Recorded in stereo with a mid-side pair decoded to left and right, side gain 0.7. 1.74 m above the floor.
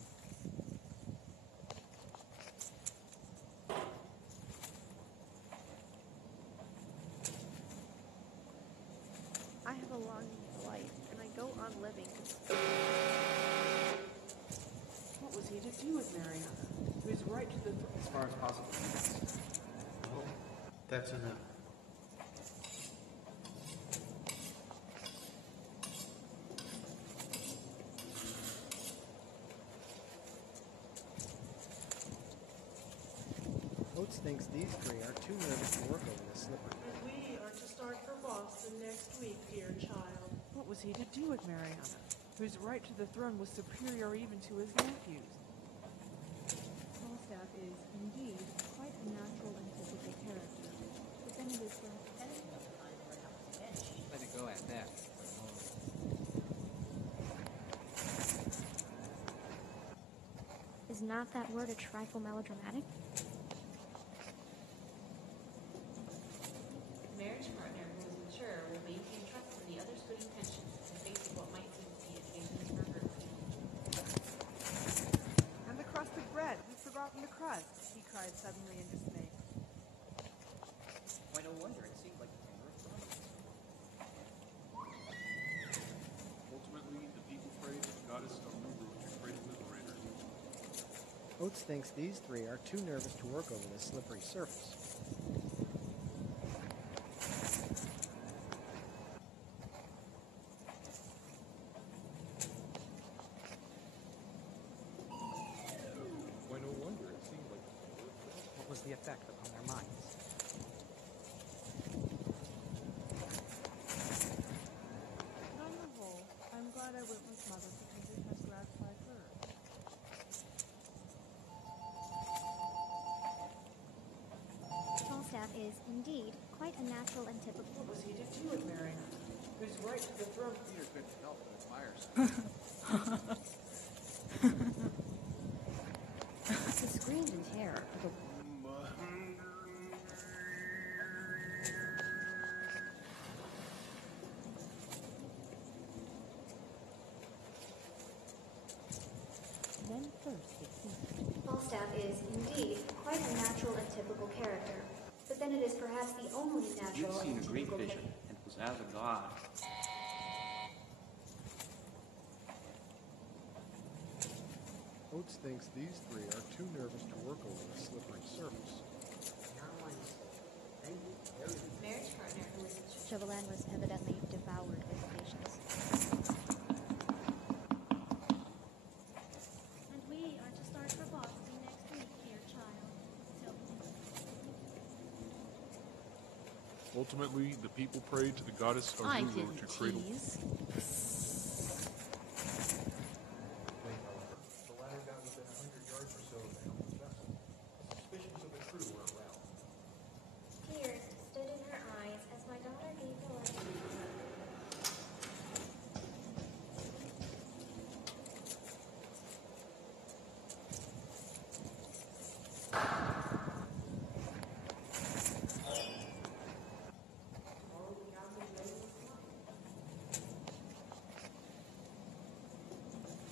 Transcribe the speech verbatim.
I have a longing for life, and I go on living. What was he to do with Mariana? He was right to the as far as possible. Well, that's enough. Oates thinks these three are too nervous to work over the slipper. And we are to start for Boston next week, dear child. What was he to do with Mariana, whose right to the throne was superior even to his nephew's? Falstaff is, indeed, quite a natural and typical character, but then it is from any of the kind where it happens again. Let it go at that for a moment. Is not that word a trifle melodramatic? The marriage partner who is mature will maintain trust in the other's good intentions in the face of what might seem to be occasions for hurt. And the crust of bread! We've forgotten the crust! He cried suddenly in dismay. Why, no wonder. It seemed like a finger of promise. Ultimately, the people pray to the goddess Elnuru to create a liberator. Oates thinks these three are too nervous to work over this slippery surface. Why, no wonder. It seemed like... What was the effect upon their minds? On the whole, I'm glad I went with Mother because it has gratified her. Falstaff is, indeed, quite a natural and typical... What was he to do with Mariana? Whose right to the throne... Peter couldn't help but admire He screamed in terror. Then first it ceased. Falstaff is, indeed, quite a natural and typical character, but then it is perhaps the only natural and typical... You'd seen a great vision, and it was as a god. Oates thinks these three are too nervous to work over the slippery surface. Marriage partner who was... Chauvelin was evidently devoured with patience. And we are to start for Boston next week, dear child. So... Ultimately, the people prayed to the goddess Elnuru to create a... Within a hundred yards or so of the helm's vessel. Suspicions of the crew were around. Tears stood in her eyes as my daughter gave the letter.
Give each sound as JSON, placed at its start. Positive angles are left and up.
{"t": 3.7, "sound": "knocking", "azimuth_deg": -65, "distance_m": 2.0}
{"t": 9.7, "sound": "a woman speaking", "azimuth_deg": -25, "distance_m": 0.7}
{"t": 12.5, "sound": "an alarm", "azimuth_deg": -70, "distance_m": 1.8}
{"t": 15.2, "sound": "a woman speaking", "azimuth_deg": -35, "distance_m": 4.5}
{"t": 18.0, "sound": "a man speaking", "azimuth_deg": 70, "distance_m": 5.0}
{"t": 20.0, "sound": "a man speaking", "azimuth_deg": 45, "distance_m": 5.0}
{"t": 22.6, "sound": "cutlery clinking", "azimuth_deg": 0, "distance_m": 5.0}
{"t": 28.1, "sound": "writing", "azimuth_deg": -70, "distance_m": 7.5}
{"t": 34.0, "sound": "a man speaking", "azimuth_deg": 60, "distance_m": 0.9}
{"t": 36.8, "sound": "a woman speaking", "azimuth_deg": -20, "distance_m": 7.5}
{"t": 40.5, "sound": "a woman speaking", "azimuth_deg": -65, "distance_m": 0.8}
{"t": 44.8, "sound": "a gunshot", "azimuth_deg": -45, "distance_m": 0.7}
{"t": 47.0, "sound": "a woman speaking", "azimuth_deg": 0, "distance_m": 2.0}
{"t": 52.1, "sound": "a woman speaking", "azimuth_deg": -10, "distance_m": 10.0}
{"t": 54.1, "sound": "a man speaking", "azimuth_deg": 35, "distance_m": 2.5}
{"t": 60.9, "sound": "a woman speaking", "azimuth_deg": 0, "distance_m": 1.0}
{"t": 67.1, "sound": "a woman speaking", "azimuth_deg": -40, "distance_m": 7.5}
{"t": 73.9, "sound": "tape being pulled", "azimuth_deg": 30, "distance_m": 0.7}
{"t": 75.7, "sound": "a woman speaking", "azimuth_deg": 25, "distance_m": 1.5}
{"t": 81.3, "sound": "a man speaking", "azimuth_deg": -55, "distance_m": 4.0}
{"t": 84.7, "sound": "a baby crying", "azimuth_deg": -15, "distance_m": 5.0}
{"t": 86.5, "sound": "a man speaking", "azimuth_deg": 0, "distance_m": 5.0}
{"t": 91.4, "sound": "a man speaking", "azimuth_deg": -15, "distance_m": 0.6}
{"t": 105.1, "sound": "crushing", "azimuth_deg": -20, "distance_m": 5.0}
{"t": 106.5, "sound": "a man speaking", "azimuth_deg": 10, "distance_m": 1.7}
{"t": 108.6, "sound": "a man speaking", "azimuth_deg": 35, "distance_m": 0.7}
{"t": 115.5, "sound": "a woman speaking", "azimuth_deg": 60, "distance_m": 1.6}
{"t": 121.5, "sound": "a phone ringing", "azimuth_deg": -30, "distance_m": 9.0}
{"t": 125.1, "sound": "a woman speaking", "azimuth_deg": 50, "distance_m": 0.6}
{"t": 127.8, "sound": "a woman speaking", "azimuth_deg": -40, "distance_m": 6.5}
{"t": 130.7, "sound": "a man speaking", "azimuth_deg": 65, "distance_m": 2.5}
{"t": 132.2, "sound": "laughter", "azimuth_deg": 20, "distance_m": 0.6}
{"t": 136.8, "sound": "a woman speaking", "azimuth_deg": 70, "distance_m": 1.9}
{"t": 138.2, "sound": "singing", "azimuth_deg": -30, "distance_m": 3.0}
{"t": 143.0, "sound": "a splash", "azimuth_deg": -5, "distance_m": 8.0}
{"t": 149.8, "sound": "a woman speaking", "azimuth_deg": -25, "distance_m": 1.1}
{"t": 151.5, "sound": "a woman speaking", "azimuth_deg": -20, "distance_m": 8.0}
{"t": 156.9, "sound": "a man speaking", "azimuth_deg": -30, "distance_m": 4.0}
{"t": 159.6, "sound": "a buzzer", "azimuth_deg": -35, "distance_m": 3.0}
{"t": 165.1, "sound": "a man speaking", "azimuth_deg": 5, "distance_m": 1.0}
{"t": 169.5, "sound": "a man speaking", "azimuth_deg": -10, "distance_m": 8.5}
{"t": 171.8, "sound": "a woman speaking", "azimuth_deg": -55, "distance_m": 7.0}
{"t": 173.1, "sound": "a woman speaking", "azimuth_deg": -10, "distance_m": 0.6}
{"t": 175.9, "sound": "tapping", "azimuth_deg": -55, "distance_m": 2.0}
{"t": 179.9, "sound": "a woman speaking", "azimuth_deg": 55, "distance_m": 4.5}
{"t": 186.9, "sound": "a man speaking", "azimuth_deg": -65, "distance_m": 0.7}
{"t": 189.0, "sound": "a woman speaking", "azimuth_deg": -25, "distance_m": 2.0}
{"t": 190.7, "sound": "a hiss", "azimuth_deg": 25, "distance_m": 4.0}
{"t": 193.8, "sound": "a man speaking", "azimuth_deg": -25, "distance_m": 6.5}
{"t": 200.6, "sound": "a woman speaking", "azimuth_deg": 30, "distance_m": 7.5}
{"t": 203.6, "sound": "a door slam", "azimuth_deg": -20, "distance_m": 4.0}
{"t": 205.5, "sound": "knocking", "azimuth_deg": -40, "distance_m": 7.0}
{"t": 208.1, "sound": "a snare drum", "azimuth_deg": 60, "distance_m": 0.7}
{"t": 212.7, "sound": "a clap", "azimuth_deg": 0, "distance_m": 2.5}
{"t": 215.6, "sound": "a piano", "azimuth_deg": 55, "distance_m": 8.0}
{"t": 217.6, "sound": "a woman speaking", "azimuth_deg": -45, "distance_m": 9.0}